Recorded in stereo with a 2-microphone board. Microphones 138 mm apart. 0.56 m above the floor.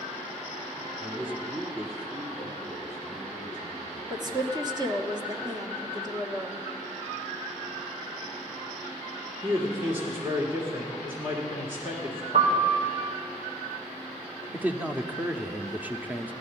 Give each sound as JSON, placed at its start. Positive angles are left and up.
{"t": 1.0, "sound": "a man speaking", "side_deg": 0, "distance_m": 1.4}
{"t": 4.1, "sound": "a woman speaking", "side_deg": -30, "distance_m": 1.0}
{"t": 9.4, "sound": "a man speaking", "side_deg": -40, "distance_m": 1.6}
{"t": 12.3, "sound": "a piano", "side_deg": -70, "distance_m": 2.5}
{"t": 14.5, "sound": "a man speaking", "side_deg": -15, "distance_m": 0.7}